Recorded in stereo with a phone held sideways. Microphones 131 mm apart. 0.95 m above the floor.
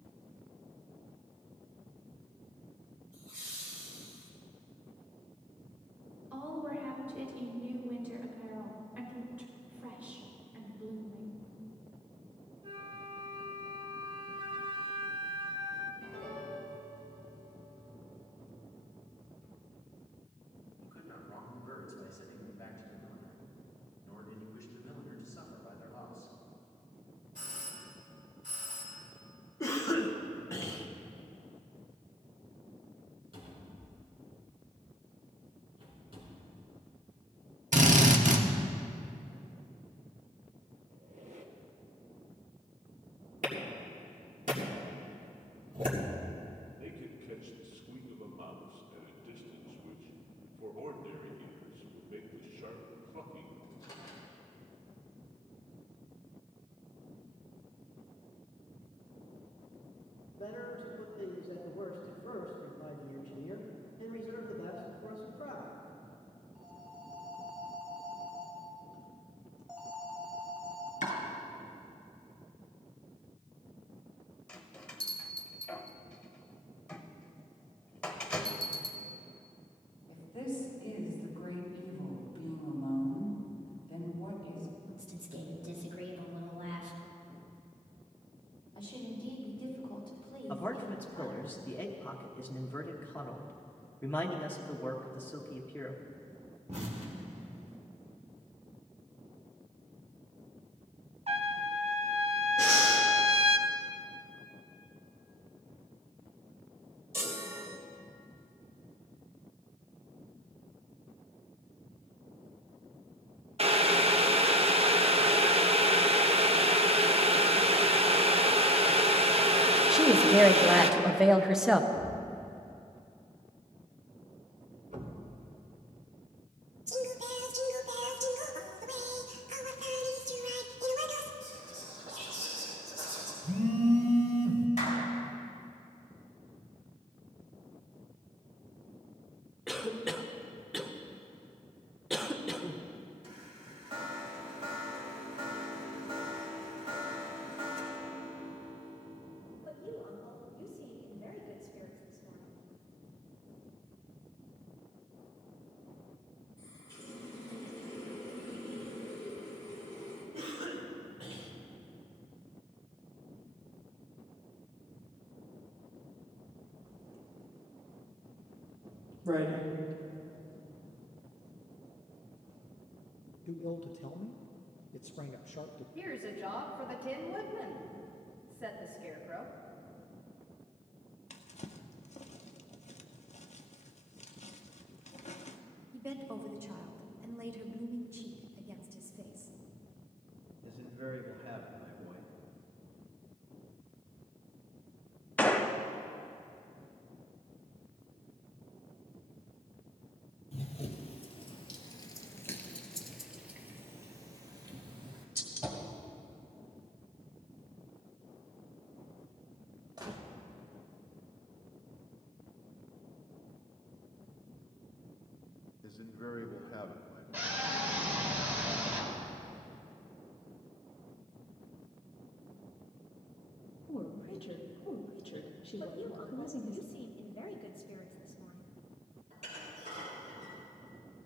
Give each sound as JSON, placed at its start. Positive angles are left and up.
{"t": 3.1, "sound": "laughter", "side_deg": -80, "distance_m": 1.3}
{"t": 6.3, "sound": "a woman speaking", "side_deg": -10, "distance_m": 4.0}
{"t": 12.6, "sound": "a flute", "side_deg": -40, "distance_m": 1.1}
{"t": 16.0, "sound": "a piano", "side_deg": 5, "distance_m": 4.5}
{"t": 20.8, "sound": "a man speaking", "side_deg": 25, "distance_m": 4.0}
{"t": 27.4, "sound": "a doorbell", "side_deg": -75, "distance_m": 3.5}
{"t": 29.6, "sound": "a cough", "side_deg": 25, "distance_m": 1.1}
{"t": 33.3, "sound": "a cupboard door", "side_deg": -40, "distance_m": 3.5}
{"t": 37.7, "sound": "a drill", "side_deg": -65, "distance_m": 1.0}
{"t": 40.9, "sound": "a squeak", "side_deg": -60, "distance_m": 1.1}
{"t": 43.4, "sound": "a clap", "side_deg": -75, "distance_m": 2.5}
{"t": 46.8, "sound": "a man speaking", "side_deg": -65, "distance_m": 2.0}
{"t": 53.6, "sound": "a microwave", "side_deg": 30, "distance_m": 3.0}
{"t": 60.3, "sound": "a man speaking", "side_deg": 65, "distance_m": 1.7}
{"t": 66.5, "sound": "a phone ringing", "side_deg": -5, "distance_m": 3.5}
{"t": 71.0, "sound": "chopping", "side_deg": 65, "distance_m": 2.5}
{"t": 74.5, "sound": "a bell", "side_deg": 10, "distance_m": 1.2}
{"t": 80.1, "sound": "a woman speaking", "side_deg": 40, "distance_m": 4.5}
{"t": 84.9, "sound": "a woman speaking", "side_deg": -65, "distance_m": 2.5}
{"t": 88.8, "sound": "a woman speaking", "side_deg": 35, "distance_m": 4.0}
{"t": 90.5, "sound": "a man speaking", "side_deg": 15, "distance_m": 0.9}
{"t": 96.7, "sound": "an explosion", "side_deg": -55, "distance_m": 1.5}
{"t": 101.3, "sound": "a trumpet", "side_deg": -50, "distance_m": 0.7}
{"t": 102.6, "sound": "breathing", "side_deg": 25, "distance_m": 5.0}
{"t": 107.1, "sound": "a chime", "side_deg": -20, "distance_m": 1.8}
{"t": 113.6, "sound": "boiling", "side_deg": -45, "distance_m": 0.6}
{"t": 119.9, "sound": "a woman speaking", "side_deg": -5, "distance_m": 0.8}
{"t": 121.9, "sound": "a thud", "side_deg": -65, "distance_m": 1.4}
{"t": 126.9, "sound": "singing", "side_deg": -60, "distance_m": 0.9}
{"t": 131.4, "sound": "whispering", "side_deg": -80, "distance_m": 2.5}
{"t": 133.4, "sound": "a phone buzzing", "side_deg": -60, "distance_m": 1.4}
{"t": 134.8, "sound": "a clap", "side_deg": 60, "distance_m": 3.5}
{"t": 139.7, "sound": "a cough", "side_deg": 0, "distance_m": 1.2}
{"t": 143.2, "sound": "a chime", "side_deg": -40, "distance_m": 2.0}
{"t": 149.7, "sound": "a woman speaking", "side_deg": 30, "distance_m": 5.0}
{"t": 156.6, "sound": "a running tap", "side_deg": 25, "distance_m": 3.0}
{"t": 160.3, "sound": "a cough", "side_deg": -50, "distance_m": 3.0}
{"t": 166.8, "sound": "writing", "side_deg": -25, "distance_m": 1.6}
{"t": 173.5, "sound": "a man speaking", "side_deg": 60, "distance_m": 0.5}
{"t": 175.9, "sound": "a woman speaking", "side_deg": -15, "distance_m": 2.0}
{"t": 181.3, "sound": "a drawer", "side_deg": 60, "distance_m": 0.6}
{"t": 185.9, "sound": "a woman speaking", "side_deg": -20, "distance_m": 1.2}
{"t": 190.6, "sound": "a man speaking", "side_deg": -45, "distance_m": 1.0}
{"t": 195.4, "sound": "a gunshot", "side_deg": 10, "distance_m": 0.7}
{"t": 200.5, "sound": "running footsteps", "side_deg": 50, "distance_m": 1.5}
{"t": 205.3, "sound": "a gunshot", "side_deg": -20, "distance_m": 2.0}
{"t": 210.0, "sound": "a gunshot", "side_deg": -30, "distance_m": 1.2}
{"t": 215.8, "sound": "a man speaking", "side_deg": 30, "distance_m": 0.7}
{"t": 217.3, "sound": "a scream", "side_deg": -15, "distance_m": 4.0}
{"t": 223.9, "sound": "a woman speaking", "side_deg": 45, "distance_m": 1.5}
{"t": 225.8, "sound": "a woman speaking", "side_deg": 40, "distance_m": 0.8}
{"t": 229.3, "sound": "dishes clattering", "side_deg": -55, "distance_m": 5.5}